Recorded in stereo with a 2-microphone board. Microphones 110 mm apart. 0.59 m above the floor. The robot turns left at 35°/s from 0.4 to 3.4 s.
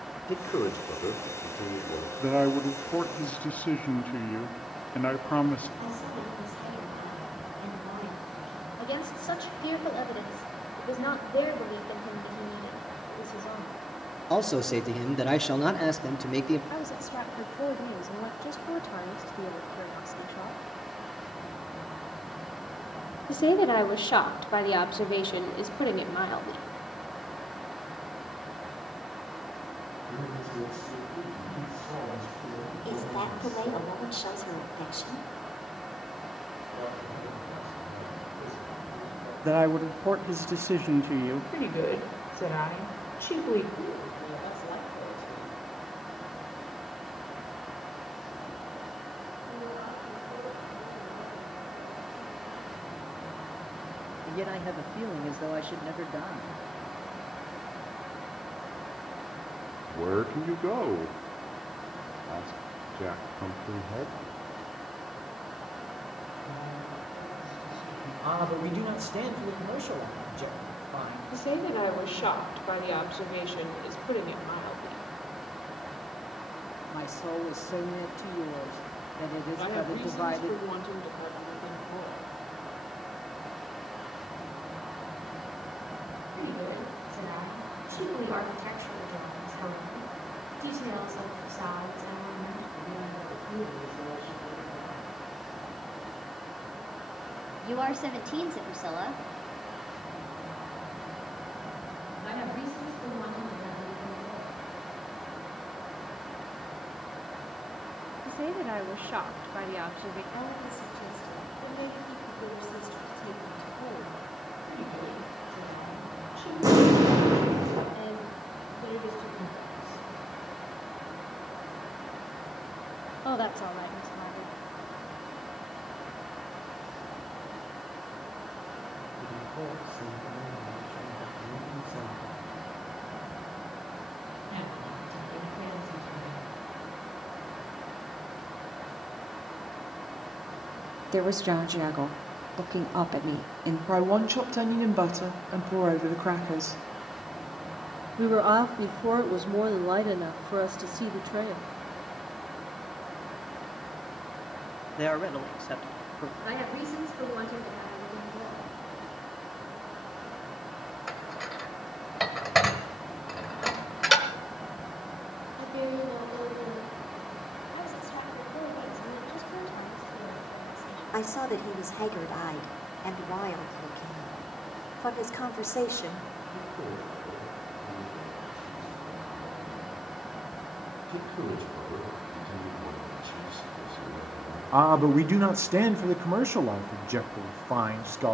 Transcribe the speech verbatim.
Take courage, brother. Continue on. that I would report his decision to you, and I promised. He said it was heavy and lying. Against such fearful evidence, it was not their belief in him that he needed, it was his own. Also say to him that I shall not ask them to make the... I was at Stratford four days and left just for retirement to the old curiosity shop. To say that I was shocked by the observation is putting it mildly. Is that the way a woman shows her affection? That I would report his decision to you. Pretty good, said I, cheaply pleased. Yeah, that's like poetry. You will not report more than those two things. And yet I have a feeling as though I should never die. Where can you go? Asked Jack Pumpkinhead. Ah, but we do not stand for the commercial line, objected Fine. To say that I was shocked by the observation is putting it mildly. My soul is so knit to yours that it is but, but I have reasons divided... for wanting to have you within call. Pretty good, said I. Cheaply architectural drawings, however. Details of facades and ornament. Again, I have a feeling as though I should never die. You are seventeen, said Priscilla. I have reasons for wanting to have you within call. To say that I was shocked by the observation. Elrica suggested that maybe he could get her sister to take him to Holywood. Pretty good, said I. Cheap. And that it is to Converse. Oh, that's all right, Miss Margaret. Within call seemed a name which I had long desired. Happy taking a fancy to him. There was George Jago, looking up at me in... Fry one chopped onion in butter and pour over the crackers. We were off before it was more than light enough for us to see the trail. They are readily accepted. I have reasons for wanting to have you within call. I bear you no ill will. I was at Stratford four days and went just for retirement to the old curiosity shop. I saw that he was haggard-eyed and wild-looking. From his conversation... Take courage, brother. Continue on. The chief was eleven now. Take courage, brother. Continue on. The chief was eleven now. Ah, but we do not stand for the commercial life, objected a fine scholar.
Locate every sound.
0.3 s a man speaking: 150° left, 1.4 m; by 2.1 s 90° left, 1.4 m
2.2 s a man speaking: 160° right, 0.8 m; by 5.7 s 160° left, 0.8 m
5.8 s a woman speaking: 80° right, 7.5 m
8.8 s a woman speaking: 45° left (ahead or behind), 2.5 m
14.3 s a man speaking: 5° left (ahead or behind), 1.1 m
16.7 s a woman speaking: 30° left (ahead or behind), 1.1 m
23.3 s a woman speaking: 45° left (ahead or behind), 1.2 m
30.1 s a man speaking: 25° right (ahead or behind), 4 m
32.9 s a woman speaking: 55° left (ahead or behind), 2 m
36.7 s a man speaking: 85° right, 9 m
39.4 s a man speaking: 25° right (ahead or behind), 0.6 m
41.5 s a woman speaking: 20° left (ahead or behind), 2 m
43.7 s a woman speaking: 65° left (ahead or behind), 3.5 m
49.5 s a woman speaking: 65° right (ahead or behind), 6.5 m
54.3 s a man speaking: 15° right (ahead or behind), 0.6 m
59.9 s a man speaking: 10° right (ahead or behind), 0.8 m
66.4 s a man speaking: 45° left (ahead or behind), 5 m
68.2 s a man speaking: 70° right (ahead or behind), 2.5 m
71.3 s a woman speaking: 60° left (ahead or behind), 2 m
76.9 s a woman speaking: 30° left (ahead or behind), 1.0 m
79.5 s a woman speaking: 60° left (ahead or behind), 1.7 m
86.4 s a woman speaking: 25° right (ahead or behind), 5.5 m
92.7 s a man speaking: 10° right (ahead or behind), 7 m
97.6 s a woman speaking: 10° right (ahead or behind), 1.0 m
102.2 s a woman speaking: 5° left (ahead or behind), 8.5 m
108.2 s a woman speaking: 15° right (ahead or behind), 0.6 m
110.3 s a woman speaking: 50° left (ahead or behind), 5 m
114.7 s a woman speaking: 65° right (ahead or behind), 7.5 m
116.6 s an explosion: 35° right (ahead or behind), 5.5 m
117.9 s a woman speaking: 75° left (ahead or behind), 3.5 m
123.2 s a woman speaking: 40° left (ahead or behind), 0.9 m
129.2 s a man speaking: 15° right (ahead or behind), 1.9 m
134.5 s a woman speaking: 80° right, 9 m
141.1 s a woman speaking: 35° right (ahead or behind), 0.8 m
143.9 s a woman speaking: 25° right (ahead or behind), 1.0 m
148.2 s a woman speaking: 40° right (ahead or behind), 0.7 m
155.0 s a man speaking: 10° left (ahead or behind), 0.7 m
156.4 s a woman speaking: 25° right (ahead or behind), 5.5 m
161.1 s dishes clattering: centre (ahead or behind), 1.4 m
165.6 s a woman speaking: 50° right (ahead or behind), 6 m
167.7 s a woman speaking: 70° left (ahead or behind), 4.5 m
171.1 s a woman speaking: 25° left (ahead or behind), 1.2 m
176.5 s a man speaking: 30° right (ahead or behind), 6.5 m
181.1 s a man speaking: 50° right (ahead or behind), 3.5 m
184.7 s a man speaking: 25° right (ahead or behind), 0.7 m